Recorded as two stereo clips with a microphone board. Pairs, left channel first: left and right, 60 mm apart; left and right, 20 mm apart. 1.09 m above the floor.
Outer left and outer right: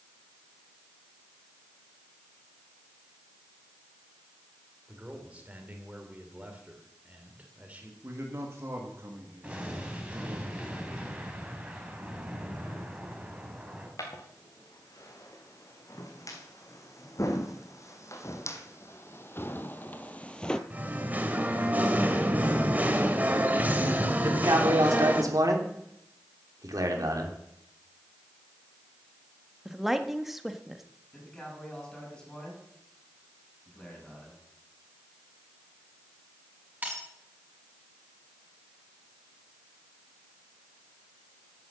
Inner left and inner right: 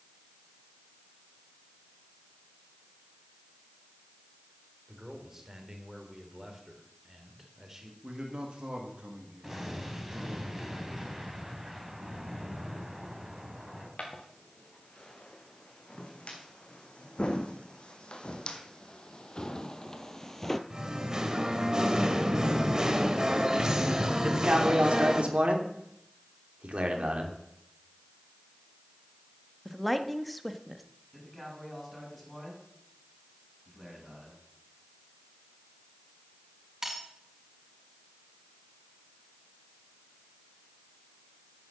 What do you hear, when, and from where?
4.9 s a man speaking: 20° right (ahead or behind), 3 m
8.0 s a man speaking: 45° right (ahead or behind), 2 m
9.4 s an explosion: 15° right (ahead or behind), 3 m
14.0 s footsteps: 70° left (ahead or behind), 4 m; by 20.6 s 10° left (ahead or behind), 1.1 m
20.7 s singing: 30° right (ahead or behind), 1.6 m
24.2 s a man speaking: 75° right (ahead or behind), 3 m
29.6 s a woman speaking: centre (ahead or behind), 1.2 m
31.1 s a man speaking: 15° left (ahead or behind), 8 m
36.8 s breaking glass: 25° right (ahead or behind), 4.5 m